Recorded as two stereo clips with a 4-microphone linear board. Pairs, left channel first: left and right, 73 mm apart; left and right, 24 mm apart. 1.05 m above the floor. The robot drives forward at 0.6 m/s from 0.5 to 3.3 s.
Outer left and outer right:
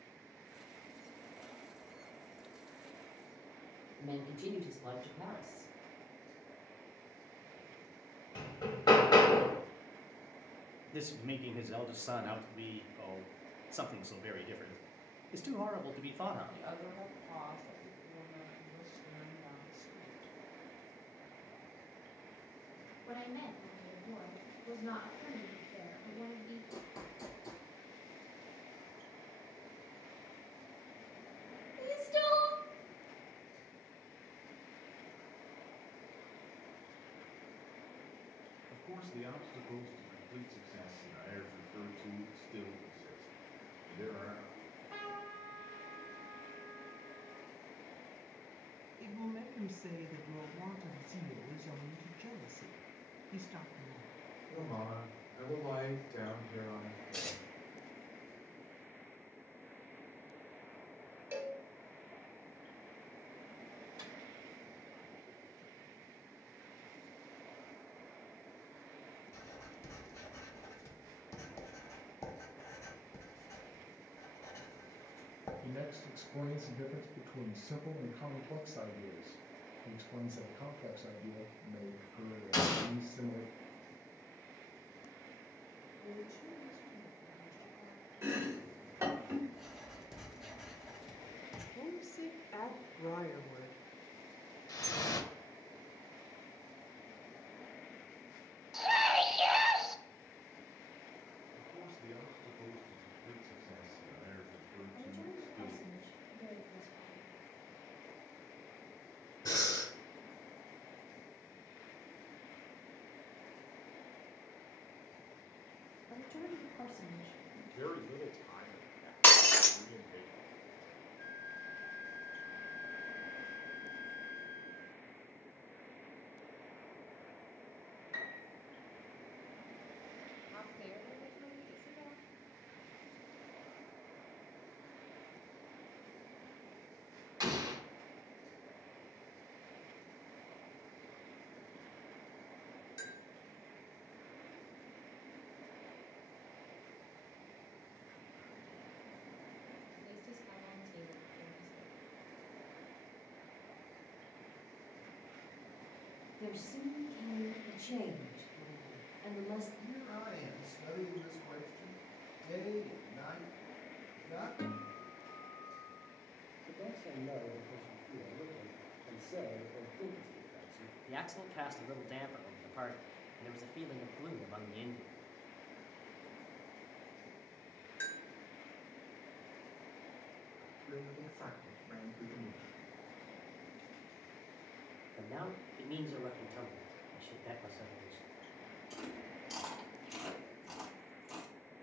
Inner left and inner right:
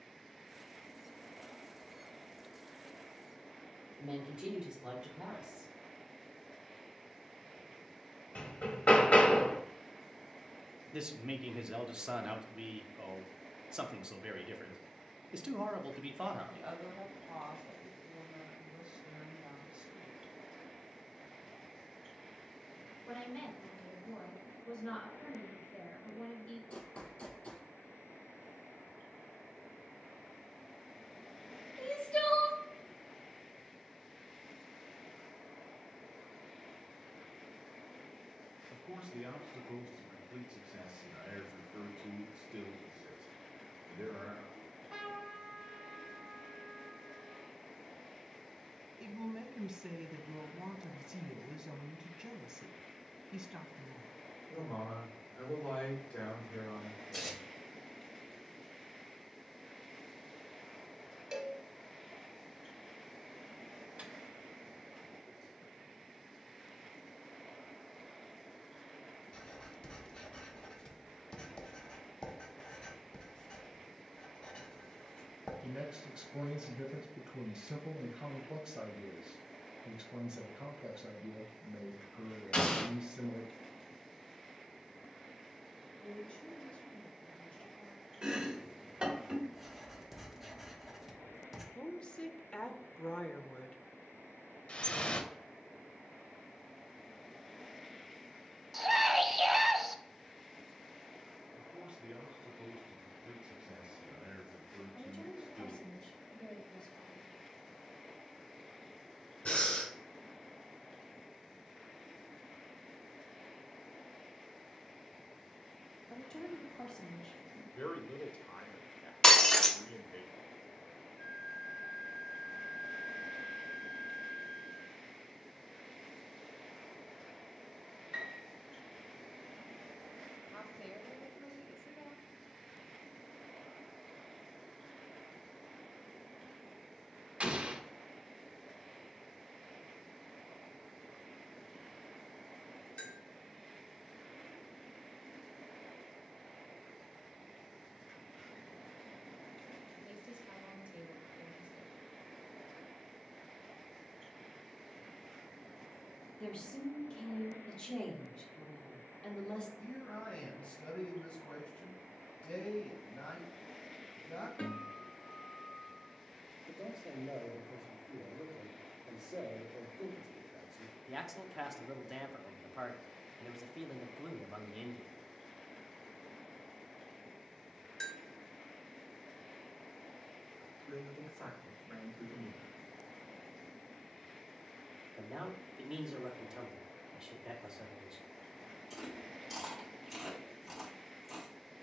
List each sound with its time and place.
4.0 s a woman speaking: 40° right (ahead or behind), 1.7 m
8.3 s hammering: 90° left, 0.9 m
10.9 s a man speaking: 35° right (ahead or behind), 0.7 m
16.5 s a woman speaking: 55° right (ahead or behind), 0.9 m
23.1 s a woman speaking: 55° left (ahead or behind), 2 m
26.7 s running footsteps: 60° left (ahead or behind), 2 m
31.8 s crying: 60° left (ahead or behind), 0.6 m
38.7 s a man speaking: 40° right (ahead or behind), 0.9 m
44.5 s a trumpet: 30° right (ahead or behind), 1.8 m
49.0 s a woman speaking: 40° right (ahead or behind), 0.6 m
54.5 s a man speaking: 85° left, 2.5 m
57.1 s tearing paper: 10° left (ahead or behind), 1.5 m
61.3 s a cowbell: 30° right (ahead or behind), 0.5 m
64.0 s a microwave: 75° right (ahead or behind), 1.0 m
69.3 s writing: 45° left (ahead or behind), 0.9 m
75.6 s a man speaking: 40° right (ahead or behind), 0.9 m
82.5 s an explosion: 60° left (ahead or behind), 1.1 m
86.0 s a woman speaking: 60° left (ahead or behind), 3 m
88.2 s chopping: 45° right (ahead or behind), 1.6 m
89.5 s writing: 10° right (ahead or behind), 0.9 m
91.8 s a woman speaking: 45° left (ahead or behind), 0.6 m
94.7 s dripping: 60° left (ahead or behind), 0.6 m
98.7 s a scream: 5° right (ahead or behind), 0.6 m
101.5 s a man speaking: 45° right (ahead or behind), 1.6 m
104.9 s a woman speaking: 55° left (ahead or behind), 2 m
109.5 s breathing: 75° left (ahead or behind), 1.5 m
116.1 s a woman speaking: 30° left (ahead or behind), 0.6 m
117.7 s a man speaking: 75° left (ahead or behind), 0.8 m
119.2 s breaking glass: 30° left (ahead or behind), 0.7 m
121.2 s a flute: 50° left (ahead or behind), 1.7 m
128.1 s a piano: 50° right (ahead or behind), 1.3 m
130.5 s a woman speaking: 15° left (ahead or behind), 0.7 m
137.4 s an explosion: 70° right (ahead or behind), 0.7 m
143.0 s a bell: 75° left (ahead or behind), 0.9 m
149.9 s a woman speaking: 75° right (ahead or behind), 1.2 m
156.4 s a woman speaking: 45° left (ahead or behind), 1.5 m
159.8 s a man speaking: 65° left (ahead or behind), 0.9 m
164.6 s a guitar: 70° left (ahead or behind), 1.7 m
166.7 s a man speaking: 15° right (ahead or behind), 2.5 m
171.1 s a man speaking: 5° right (ahead or behind), 0.7 m
178.0 s a bell: 25° left (ahead or behind), 0.9 m
180.6 s a man speaking: 20° left (ahead or behind), 1.9 m
185.1 s a man speaking: 30° right (ahead or behind), 1.6 m
188.9 s chewing: 5° right (ahead or behind), 1.8 m